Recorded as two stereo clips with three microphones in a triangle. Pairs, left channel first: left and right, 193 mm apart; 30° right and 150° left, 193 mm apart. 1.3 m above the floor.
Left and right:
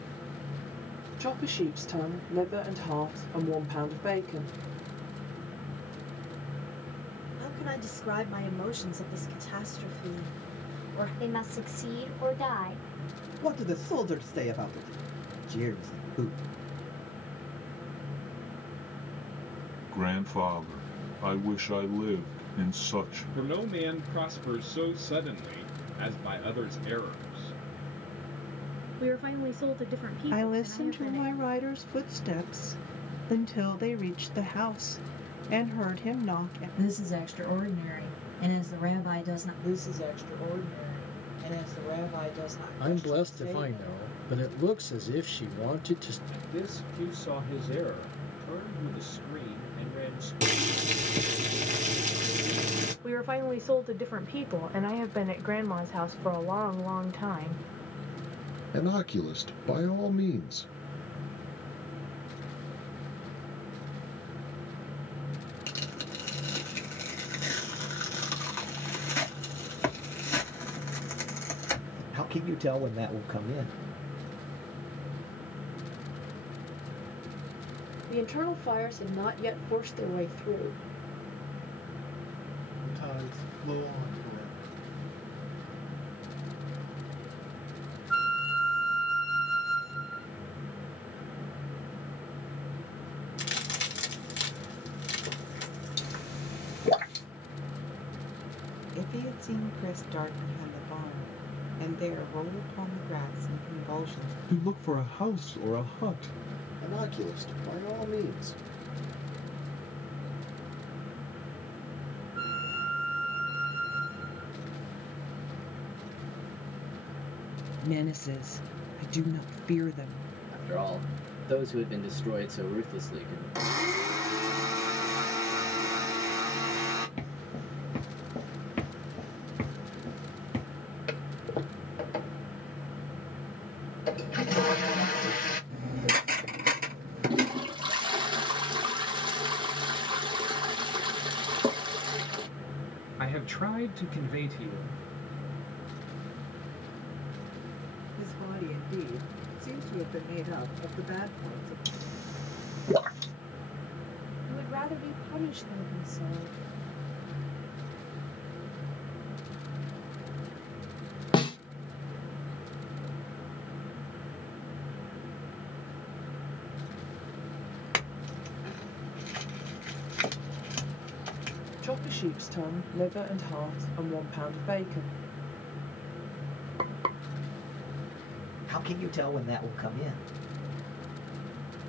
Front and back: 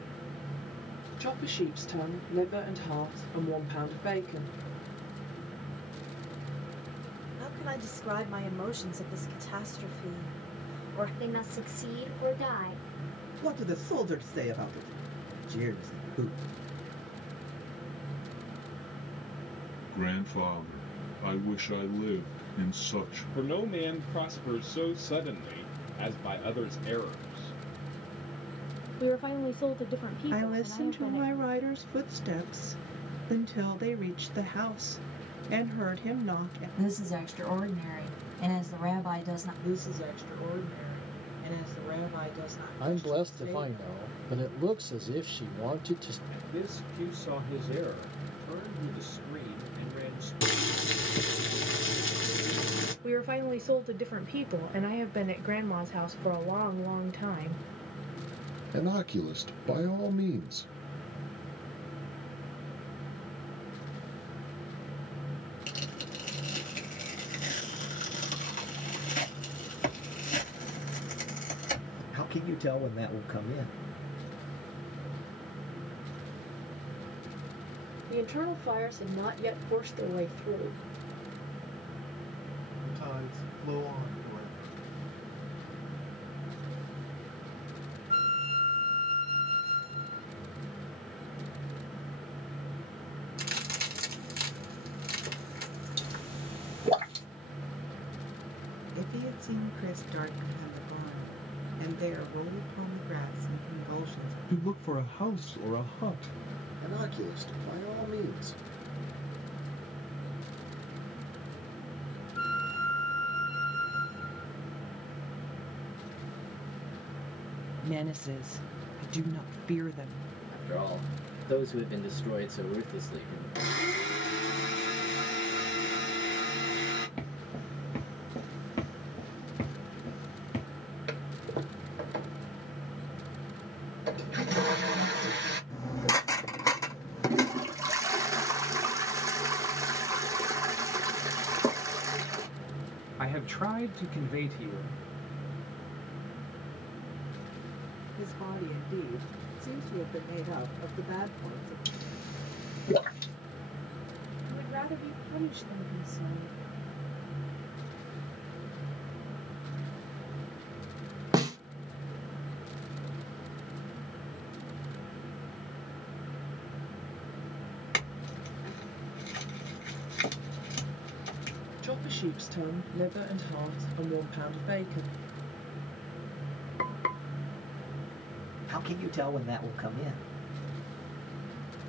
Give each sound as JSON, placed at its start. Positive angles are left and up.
{"t": 1.2, "sound": "a woman speaking", "azimuth_deg": -15, "distance_m": 1.0}
{"t": 7.4, "sound": "a woman speaking", "azimuth_deg": 75, "distance_m": 1.5}
{"t": 11.2, "sound": "a woman speaking", "azimuth_deg": 150, "distance_m": 1.4}
{"t": 13.4, "sound": "a man speaking", "azimuth_deg": 140, "distance_m": 0.9}
{"t": 19.9, "sound": "a man speaking", "azimuth_deg": -15, "distance_m": 1.5}
{"t": 23.4, "sound": "a man speaking", "azimuth_deg": -85, "distance_m": 0.6}
{"t": 29.0, "sound": "a woman speaking", "azimuth_deg": -100, "distance_m": 0.5}
{"t": 30.3, "sound": "a woman speaking", "azimuth_deg": 130, "distance_m": 0.6}
{"t": 36.8, "sound": "a woman speaking", "azimuth_deg": 75, "distance_m": 1.7}
{"t": 39.6, "sound": "a woman speaking", "azimuth_deg": 140, "distance_m": 1.4}
{"t": 42.8, "sound": "a man speaking", "azimuth_deg": 85, "distance_m": 0.5}
{"t": 46.3, "sound": "a man speaking", "azimuth_deg": 120, "distance_m": 0.9}
{"t": 50.4, "sound": "boiling", "azimuth_deg": -35, "distance_m": 0.7}
{"t": 53.0, "sound": "a woman speaking", "azimuth_deg": -170, "distance_m": 0.8}
{"t": 58.7, "sound": "a man speaking", "azimuth_deg": 115, "distance_m": 0.7}
{"t": 65.7, "sound": "tearing paper", "azimuth_deg": 10, "distance_m": 1.2}
{"t": 72.1, "sound": "a man speaking", "azimuth_deg": -30, "distance_m": 0.5}
{"t": 78.1, "sound": "a woman speaking", "azimuth_deg": 125, "distance_m": 1.2}
{"t": 82.8, "sound": "a man speaking", "azimuth_deg": 85, "distance_m": 1.5}
{"t": 88.1, "sound": "a flute", "azimuth_deg": 180, "distance_m": 0.6}
{"t": 93.4, "sound": "a crack", "azimuth_deg": 110, "distance_m": 1.2}
{"t": 96.0, "sound": "a pop", "azimuth_deg": 95, "distance_m": 1.3}
{"t": 99.0, "sound": "a woman speaking", "azimuth_deg": 150, "distance_m": 1.0}
{"t": 104.5, "sound": "a man speaking", "azimuth_deg": 30, "distance_m": 0.7}
{"t": 106.8, "sound": "a man speaking", "azimuth_deg": 140, "distance_m": 1.1}
{"t": 112.3, "sound": "a flute", "azimuth_deg": 115, "distance_m": 1.6}
{"t": 117.8, "sound": "a woman speaking", "azimuth_deg": 65, "distance_m": 0.5}
{"t": 120.5, "sound": "a man speaking", "azimuth_deg": -25, "distance_m": 1.2}
{"t": 123.5, "sound": "a blender", "azimuth_deg": -15, "distance_m": 0.8}
{"t": 127.2, "sound": "footsteps", "azimuth_deg": 55, "distance_m": 1.7}
{"t": 131.1, "sound": "a toilet flushing", "azimuth_deg": 130, "distance_m": 0.9}
{"t": 135.7, "sound": "dishes clattering", "azimuth_deg": -100, "distance_m": 0.6}
{"t": 137.3, "sound": "a toilet flushing", "azimuth_deg": -140, "distance_m": 0.5}
{"t": 143.2, "sound": "a man speaking", "azimuth_deg": 70, "distance_m": 1.7}
{"t": 148.2, "sound": "a woman speaking", "azimuth_deg": 70, "distance_m": 1.6}
{"t": 151.8, "sound": "a pop", "azimuth_deg": -20, "distance_m": 0.7}
{"t": 154.5, "sound": "a woman speaking", "azimuth_deg": -175, "distance_m": 0.8}
{"t": 161.3, "sound": "a snare drum", "azimuth_deg": 110, "distance_m": 0.6}
{"t": 167.9, "sound": "a clink", "azimuth_deg": -10, "distance_m": 1.3}
{"t": 171.8, "sound": "a woman speaking", "azimuth_deg": 170, "distance_m": 0.8}
{"t": 176.8, "sound": "frying", "azimuth_deg": -25, "distance_m": 0.5}
{"t": 178.7, "sound": "a man speaking", "azimuth_deg": 90, "distance_m": 1.4}